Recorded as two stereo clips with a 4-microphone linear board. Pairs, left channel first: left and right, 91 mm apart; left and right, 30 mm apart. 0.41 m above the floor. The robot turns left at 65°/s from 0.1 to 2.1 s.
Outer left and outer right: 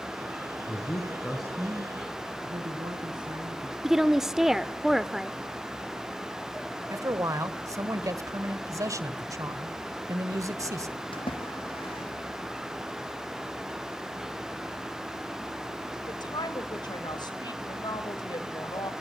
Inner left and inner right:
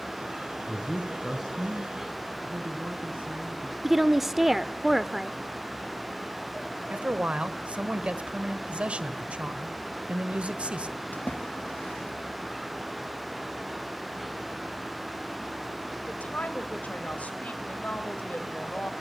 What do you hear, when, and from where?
0.7 s a man speaking: 45° left, 4.5 m; by 2.3 s 45° right, 4.5 m
2.4 s a woman speaking: 55° right (ahead or behind), 3 m
3.8 s a woman speaking: 5° right (ahead or behind), 0.8 m
6.9 s a man speaking: 40° right (ahead or behind), 1.5 m
11.1 s a splash: 75° left (ahead or behind), 6 m
16.0 s a woman speaking: 55° left (ahead or behind), 2 m